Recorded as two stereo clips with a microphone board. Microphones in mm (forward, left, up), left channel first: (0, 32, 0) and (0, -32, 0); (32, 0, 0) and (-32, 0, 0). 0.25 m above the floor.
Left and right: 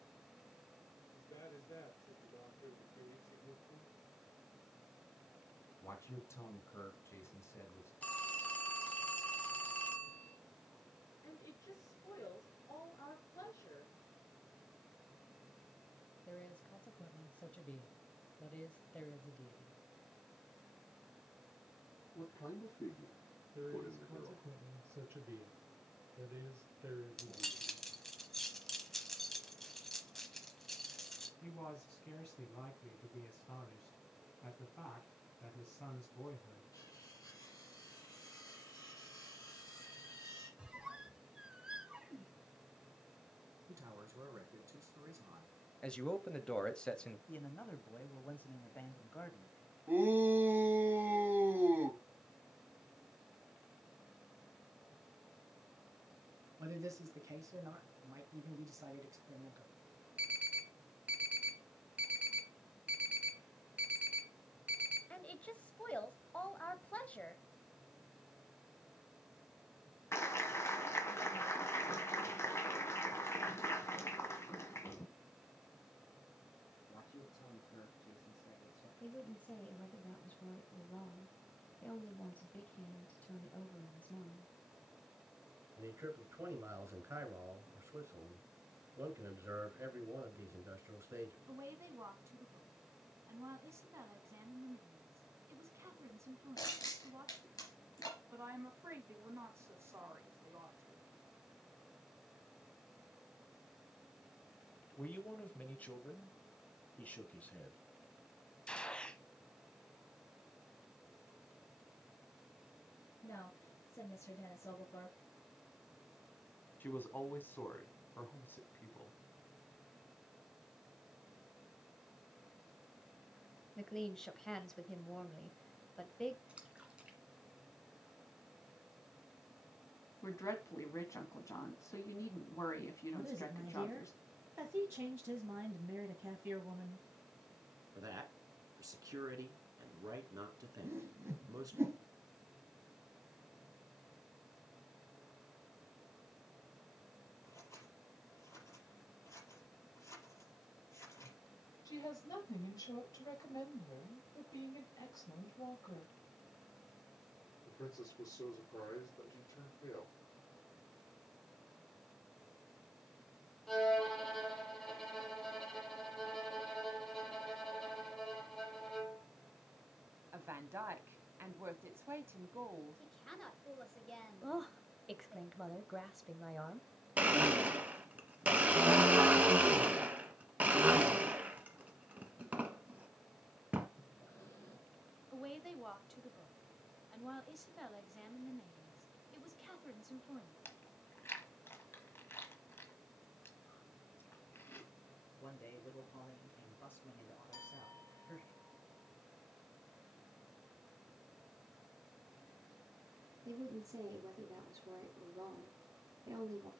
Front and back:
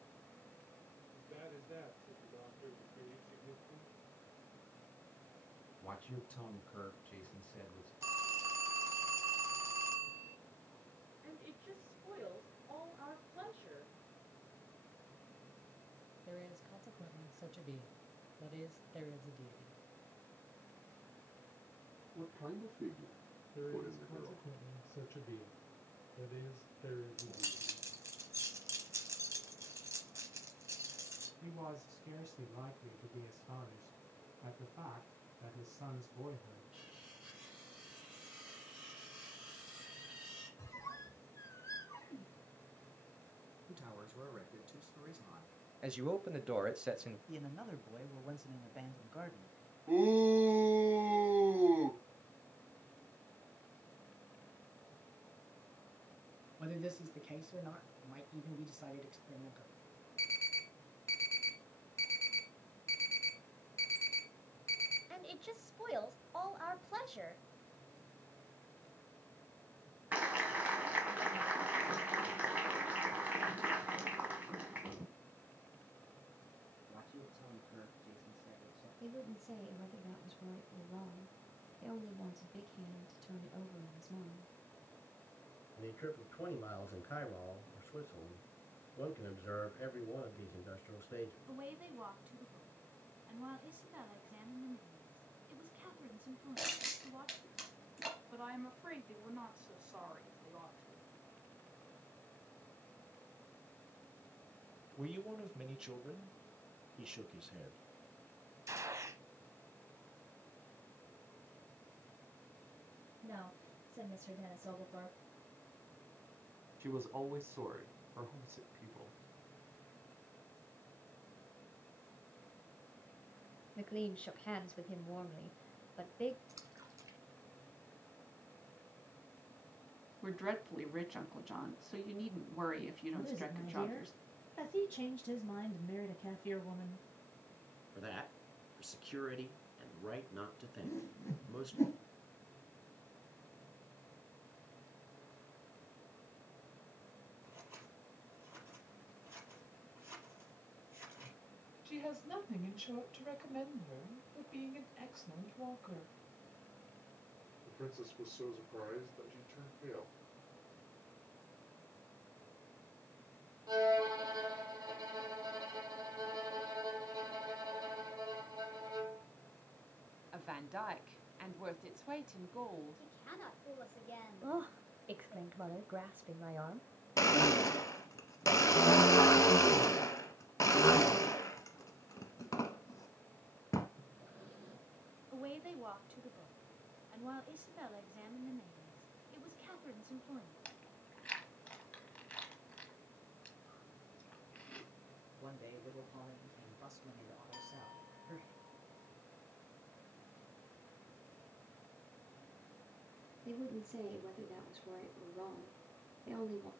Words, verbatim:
bad is that, said the doctor with grave significance. Watch your tongue, Kirk, Jason said with... And it just spoils all our pleasure. There is consequently such a being. That is, there is a deity. What kind of figure? There is consequently such a being. That is, there is a deity. He was scarcely likely to be astonished at the fact that his son's boyhood Two towers were erected two stories high. As you open the door, it sets in... He and another boy were once in an abandoned garden. Ooh! Whether this is the case or not, it might even be decided experimental. And it just spoils all our pleasure. He wouldn't say whether that was right or wrong. He only wants a big hand to turn it over in his mind. In a trip of twenty miles in Tyrol, or Switzerland, one can observe every one of these industrial stages. Away they walked to the boat, and while Isabella examined the movements, it was Catherine's influence to watch them. But I am afraid they were not so sorry as they ought to. Were you one of many children? He shook his head. No, said Mister Dennis Oglethorpe. She was always sorry for homesick people. McLean shook hands with him warmly, but Big... We're dreadfully rich, Uncle John, so you needn't worry if you don't strike a job. Has he changed his mind and married a Kaffir woman? For that, for security, and the right not to think. Most... She has nothing, in short, to recommend her but being an excellent walker. The princess was so surprised that she turned pale. A Van Dyke, and worth its weight in gold. He cannot fool us again. Oh, exclaimed Mother, grasping my arm. Away they walked to the boat, and while Isabella examined the natives, it was Catherine's employment. One day, little Polly came bustling into Otto's cell. Her They wouldn't say whether that was right or wrong. They only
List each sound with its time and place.
1.1 s a man speaking: 120° left, 5 m
5.8 s a man speaking: 60° left, 2 m
8.0 s a phone ringing: 155° left, 1.6 m
11.2 s a woman speaking: 115° left, 4 m
16.2 s a man speaking: 95° left, 0.9 m
22.1 s a man speaking: 125° left, 4 m
23.5 s a man speaking: 40° right, 2 m
27.2 s keys jangling: 175° left, 1.3 m
31.4 s a man speaking: 150° left, 2.5 m
36.7 s cutlery clinking: 110° left, 5 m
40.6 s a squeak: 15° right, 0.6 m
43.7 s a man speaking: 110° right, 2.5 m
45.8 s a man speaking: 130° left, 0.9 m
47.3 s a man speaking: 100° left, 1.2 m
49.9 s a shout: 130° right, 1.7 m
56.6 s a man speaking: 105° right, 2.5 m
60.2 s an alarm: 30° right, 2 m
65.1 s a woman speaking: 95° left, 0.9 m
70.1 s a clap: 120° left, 1.9 m
76.9 s a man speaking: 105° left, 3 m
79.0 s a woman speaking: 90° left, 1.4 m
85.8 s a man speaking: 50° right, 3 m
91.5 s a woman speaking: 120° right, 2.0 m
96.6 s crushing: 95° left, 4 m
98.3 s a woman speaking: 110° right, 2 m
104.9 s a man speaking: 110° left, 1.3 m
108.7 s a gunshot: 160° left, 0.7 m
113.2 s a woman speaking: 140° left, 5.5 m
116.8 s a man speaking: 140° left, 1.7 m
123.8 s a woman speaking: 25° left, 1.1 m
126.5 s a splash: 160° right, 1.5 m
130.2 s a woman speaking: 95° left, 2 m
133.1 s a woman speaking: 55° right, 1.5 m
137.9 s a man speaking: 95° right, 2.5 m
140.8 s a whoosh: 45° right, 3 m
147.4 s scissors: 130° left, 5 m
151.8 s a woman speaking: 100° left, 4.5 m
157.7 s a man speaking: 110° left, 5 m
163.7 s a violin: 175° left, 1.9 m
170.3 s a woman speaking: 110° right, 1.3 m
173.0 s a woman speaking: 15° left, 1.1 m
174.4 s a woman speaking: 175° right, 1.0 m
177.2 s a blender: 25° right, 1.1 m
184.0 s breathing: 125° left, 4 m
185.3 s a woman speaking: straight behind, 1.2 m
190.7 s chewing: 60° left, 1.2 m
195.4 s a man speaking: 145° left, 4 m
197.5 s a clink: 115° left, 5 m
203.4 s a woman speaking: 110° right, 3.5 m